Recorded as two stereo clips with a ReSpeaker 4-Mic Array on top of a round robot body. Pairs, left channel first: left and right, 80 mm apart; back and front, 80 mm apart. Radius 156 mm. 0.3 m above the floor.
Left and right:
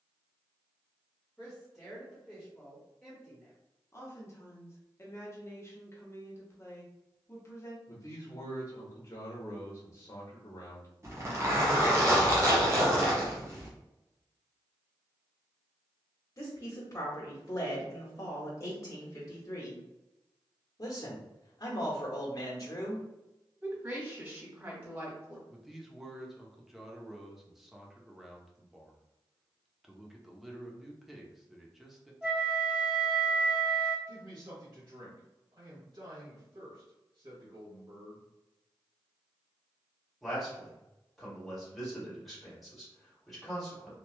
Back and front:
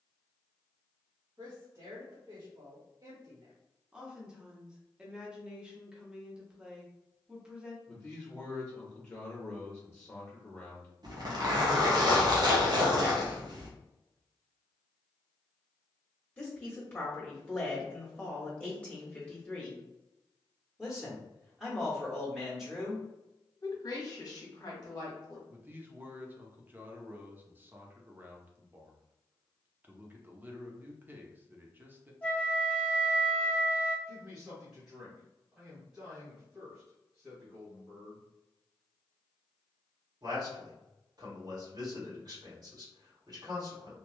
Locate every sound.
1.4 s a woman speaking: straight ahead, 1.6 m
3.9 s a woman speaking: 70° left, 1.2 m
7.9 s a man speaking: 110° left, 1.1 m
11.0 s a zipper: 35° right, 1.2 m
16.4 s a woman speaking: 115° left, 1.2 m
20.8 s a man speaking: 85° left, 1.2 m
23.6 s a woman speaking: 145° right, 1.4 m
25.5 s a man speaking: 10° right, 0.9 m
32.2 s a flute: 145° right, 1.2 m
34.1 s a man speaking: 75° right, 1.9 m
40.2 s a man speaking: straight ahead, 1.9 m